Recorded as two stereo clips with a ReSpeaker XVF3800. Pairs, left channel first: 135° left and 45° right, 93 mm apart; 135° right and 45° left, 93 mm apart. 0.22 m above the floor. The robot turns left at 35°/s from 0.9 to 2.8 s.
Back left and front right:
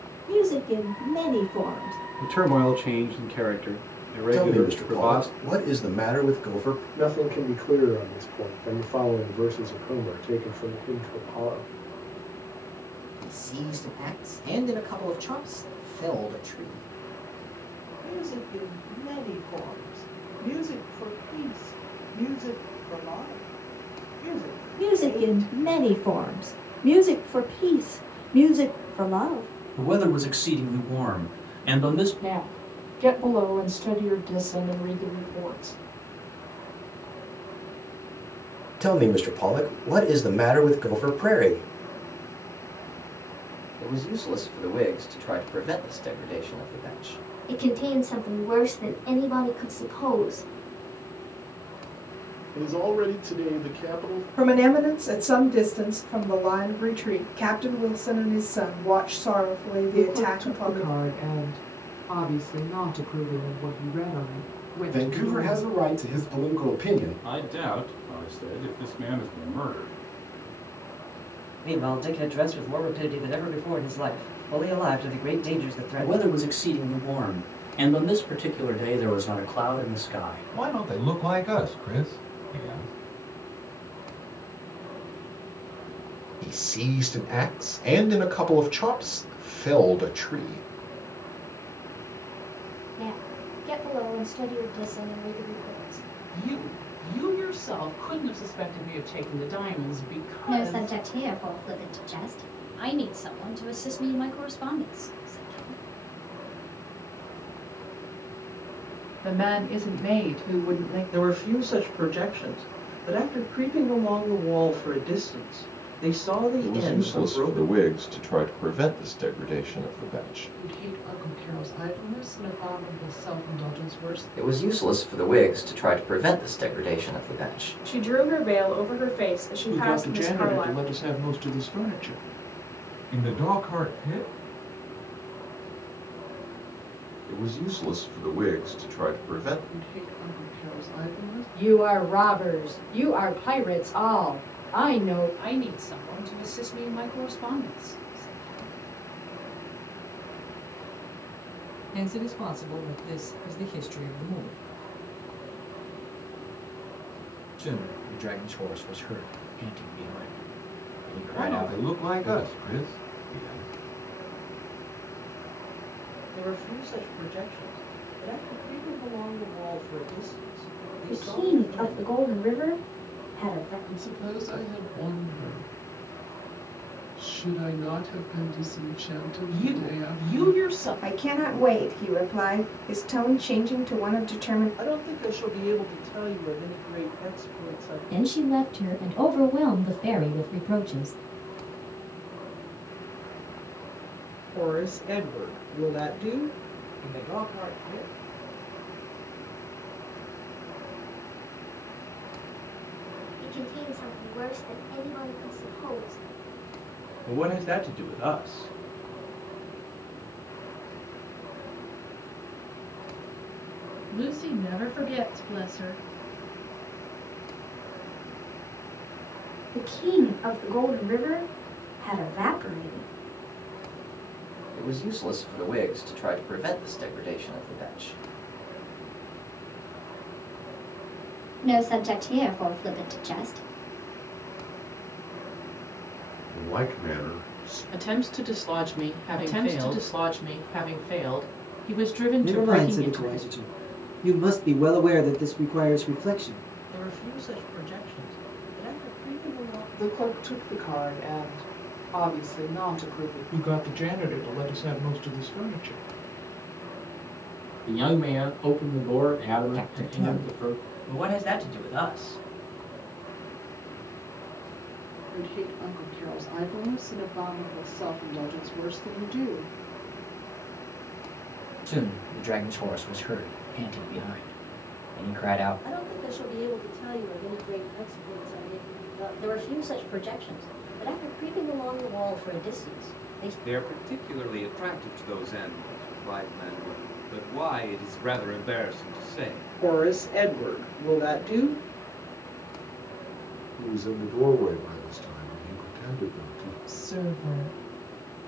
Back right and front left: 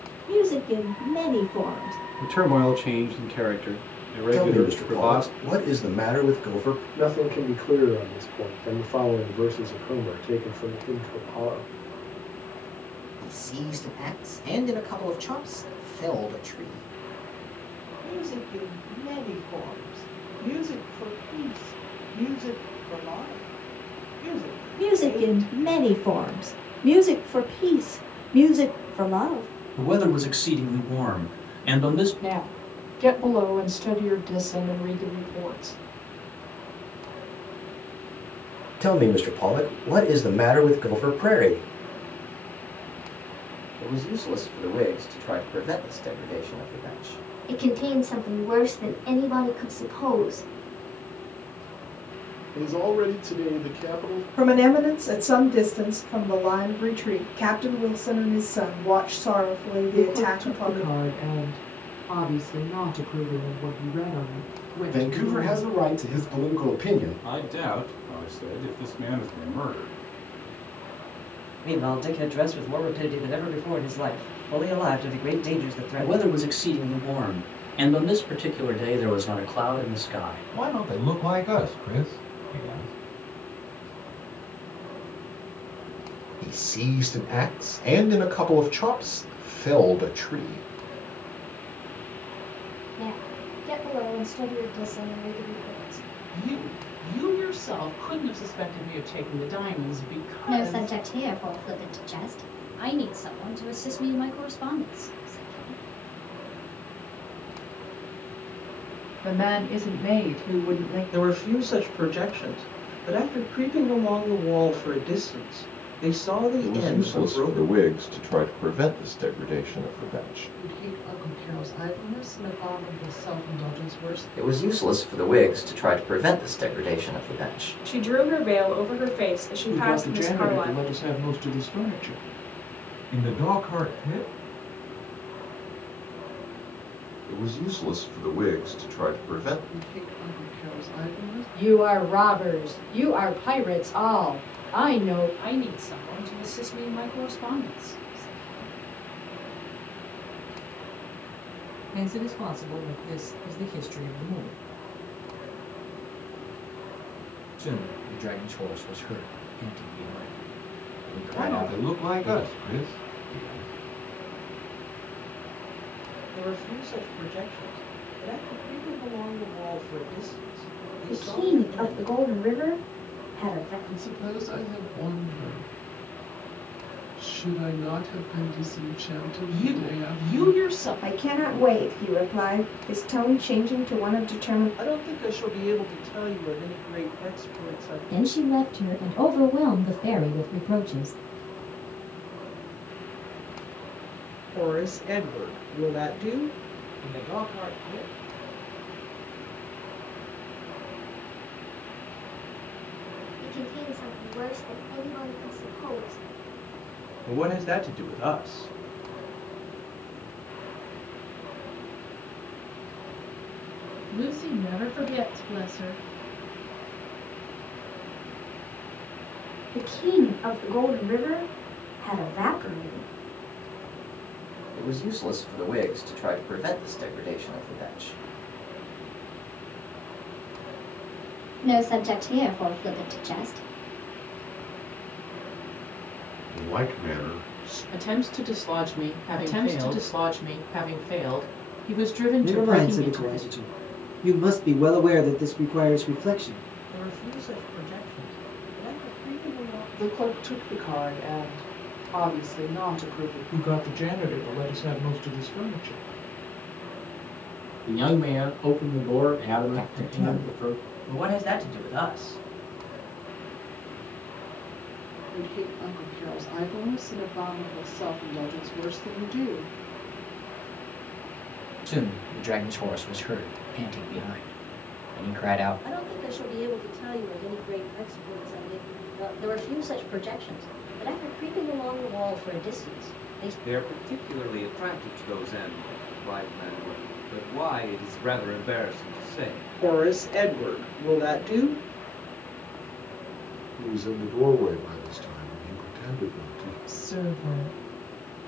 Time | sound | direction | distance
0.3 | a woman speaking | 65° right | 1.3 m
2.2 | a man speaking | 5° right | 1.0 m
4.3 | a man speaking | 165° right | 1.1 m
7.0 | a man speaking | 85° right | 1.5 m
13.2 | a man speaking | 50° right | 1.6 m
18.0 | a woman speaking | 155° left | 1.2 m
24.8 | a woman speaking | 20° right | 1.0 m
29.8 | a man speaking | 70° right | 1.2 m
32.2 | a woman speaking | 50° right | 1.5 m
38.8 | a man speaking | 120° right | 1.0 m
43.8 | a man speaking | 125° right | 1.5 m
47.5 | a woman speaking | 150° left | 1.8 m
52.5 | a man speaking | 95° right | 1.4 m
54.4 | a woman speaking | 105° right | 1.4 m
59.9 | a woman speaking | 160° right | 1.9 m
64.9 | a man speaking | 75° right | 1.7 m
67.2 | a man speaking | 110° right | 1.3 m
71.6 | a man speaking | 85° right | 1.3 m
76.0 | a man speaking | 115° left | 1.5 m
80.5 | a man speaking | 135° right | 1.8 m
86.4 | a man speaking | 110° right | 1.0 m
93.0 | a woman speaking | 105° right | 1.0 m
96.3 | a woman speaking | 175° right | 2 m
100.5 | a woman speaking | 60° right | 1.8 m
102.8 | a woman speaking | 150° right | 1.1 m
109.2 | a woman speaking | 110° right | 1.3 m
111.1 | a woman speaking | 55° right | 1.5 m
116.6 | a man speaking | 35° left | 1.0 m
120.6 | a woman speaking | 120° right | 1.9 m
124.4 | a man speaking | 95° left | 1.5 m
127.8 | a woman speaking | 150° left | 1.6 m
129.7 | a woman speaking | 145° right | 1.1 m
133.1 | a man speaking | 145° right | 1.9 m
137.3 | a man speaking | 90° right | 1.8 m
139.7 | a woman speaking | 20° right | 1.7 m
141.6 | a woman speaking | 150° left | 1.5 m
145.4 | a woman speaking | 110° right | 1.5 m
151.9 | a man speaking | 60° left | 1.4 m
157.6 | a man speaking | 115° right | 1.0 m
161.3 | a man speaking | straight behind | 2 m
166.3 | a woman speaking | 60° right | 1.1 m
171.1 | a woman speaking | 125° left | 1.2 m
173.9 | a woman speaking | 85° right | 1.6 m
179.5 | a woman speaking | 75° right | 1.4 m
181.0 | a woman speaking | 135° right | 1.5 m
184.8 | a woman speaking | 60° right | 1.0 m
188.1 | a woman speaking | 125° right | 1.8 m
194.6 | a woman speaking | 25° right | 1.0 m
197.0 | a man speaking | 25° right | 1.3 m
203.4 | a woman speaking | straight behind | 2 m
207.3 | a man speaking | 65° right | 1.0 m
214.1 | a woman speaking | 25° left | 1.4 m
219.7 | a woman speaking | 90° right | 2 m
224.8 | a man speaking | 170° right | 1.3 m
231.6 | a woman speaking | 135° right | 1.5 m
236.5 | a man speaking | 150° left | 1.8 m
237.9 | a woman speaking | 145° right | 1.3 m
239.4 | a woman speaking | 170° right | 1.1 m
242.4 | a man speaking | 5° right | 1.5 m
246.9 | a woman speaking | 140° right | 1.7 m
249.9 | a woman speaking | 160° left | 1.5 m
253.5 | a woman speaking | 110° right | 1.8 m
257.9 | a man speaking | 160° right | 2 m
259.7 | a man speaking | 40° left | 1.1 m
261.1 | a man speaking | 175° right | 1.4 m
265.3 | a woman speaking | 100° right | 1.5 m
271.9 | a man speaking | 135° left | 1.0 m
275.8 | a woman speaking | 110° left | 1.1 m
279.4 | a woman speaking | 160° left | 1.0 m
283.6 | a man speaking | 145° right | 1.1 m
289.8 | a woman speaking | 140° left | 1.2 m
293.8 | a man speaking | 30° right | 1.1 m
296.9 | a woman speaking | 125° right | 1.9 m